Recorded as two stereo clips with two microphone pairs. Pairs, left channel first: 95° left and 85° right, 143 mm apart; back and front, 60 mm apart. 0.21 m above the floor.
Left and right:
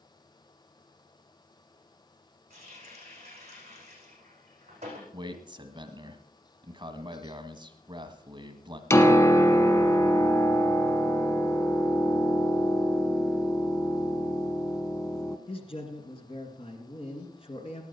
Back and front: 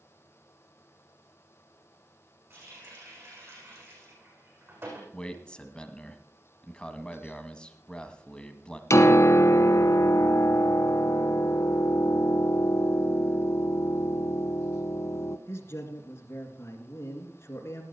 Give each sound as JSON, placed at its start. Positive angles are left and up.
{"t": 2.5, "sound": "a running tap", "azimuth_deg": -45, "distance_m": 7.5}
{"t": 5.1, "sound": "a man speaking", "azimuth_deg": -115, "distance_m": 1.1}
{"t": 8.9, "sound": "a piano", "azimuth_deg": 165, "distance_m": 0.8}
{"t": 15.5, "sound": "a man speaking", "azimuth_deg": 140, "distance_m": 2.0}